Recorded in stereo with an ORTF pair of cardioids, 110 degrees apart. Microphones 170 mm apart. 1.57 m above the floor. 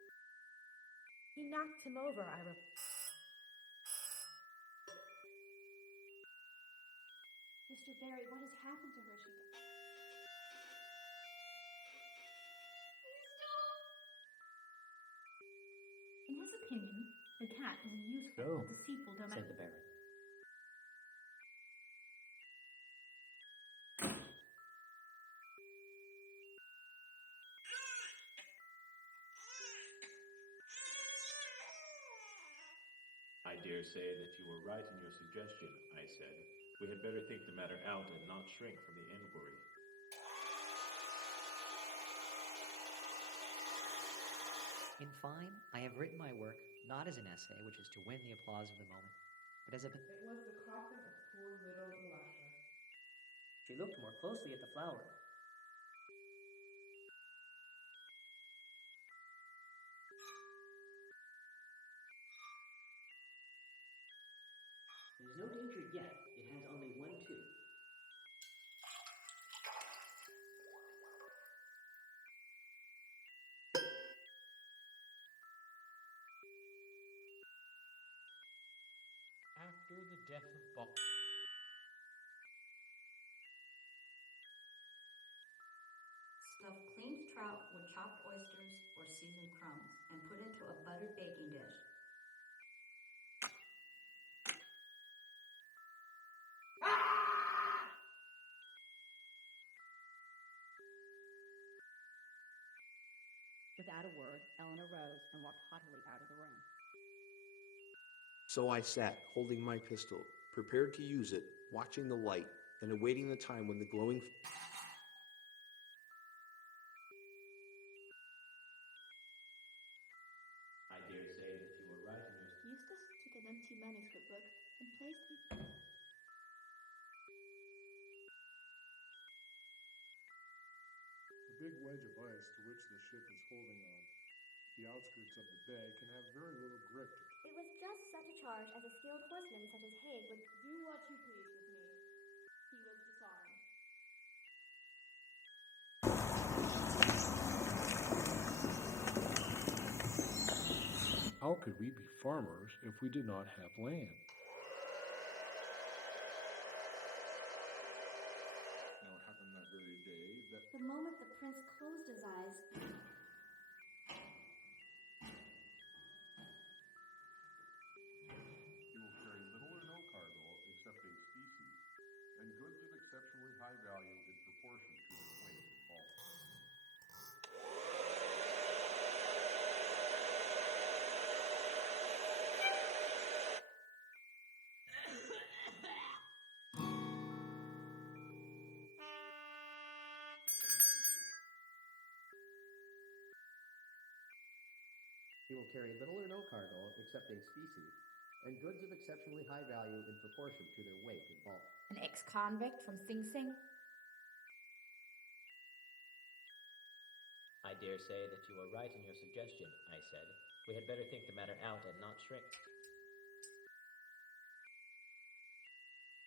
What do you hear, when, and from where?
1.4 s a woman speaking: 10° left, 1.2 m
2.8 s a doorbell: 50° right, 0.9 m
4.9 s a piano: 30° right, 4 m
7.7 s a woman speaking: 50° right, 3.5 m
9.5 s a violin: straight ahead, 1.9 m
13.0 s crying: 60° right, 6.5 m
16.3 s a woman speaking: 10° right, 3 m
18.4 s a man speaking: 25° right, 1.1 m
24.0 s a door slam: 10° right, 1.0 m
27.6 s a baby crying: 45° right, 2.5 m
33.5 s a man speaking: 60° right, 1.6 m
40.1 s a hair dryer: 40° right, 8.5 m
45.0 s a man speaking: 60° right, 0.6 m
50.1 s a woman speaking: 10° right, 7 m
53.7 s a man speaking: 15° right, 1.2 m
60.2 s a clink: 35° right, 7.5 m
65.2 s a man speaking: 10° right, 4.5 m
68.4 s a splash: 55° right, 2 m
73.7 s a piano: 20° right, 0.6 m
79.6 s a man speaking: 5° left, 1.4 m
81.0 s a chime: 35° right, 0.9 m
86.4 s a woman speaking: 15° right, 6 m
93.4 s a camera shutter: 15° right, 0.7 m
96.8 s a scream: 5° left, 2 m
103.8 s a woman speaking: 50° right, 0.5 m
108.5 s a man speaking: 65° left, 0.6 m
114.4 s dishes clattering: 70° right, 1.8 m
120.9 s a man speaking: 65° right, 3 m
122.6 s a woman speaking: 45° right, 3 m
125.5 s a thud: 40° right, 3.5 m
131.5 s a man speaking: 20° right, 1.1 m
137.4 s a woman speaking: 15° right, 1.8 m
140.5 s a woman speaking: 35° right, 2.5 m
146.0 s a bird: 15° left, 0.6 m
151.4 s a man speaking: 5° left, 0.6 m
154.3 s a hair dryer: 20° right, 6.5 m
159.0 s a man speaking: 40° right, 1.4 m
160.7 s a woman speaking: 30° right, 2.5 m
162.7 s a drawer: 55° right, 4 m
168.9 s a man speaking: 10° right, 2.5 m
175.1 s cutlery clinking: 25° right, 4.5 m
177.4 s a hair dryer: 40° right, 0.6 m
182.6 s a violin: 10° left, 1.8 m
184.9 s a cough: 40° right, 0.9 m
186.7 s a guitar: 25° left, 1.2 m
189.0 s a trumpet: 45° right, 1.4 m
190.5 s a doorbell: 10° right, 1.1 m
195.5 s a man speaking: 60° right, 0.8 m
201.9 s a woman speaking: 50° right, 1.1 m
207.6 s a man speaking: 30° left, 0.9 m
212.5 s a splash: 50° right, 2.0 m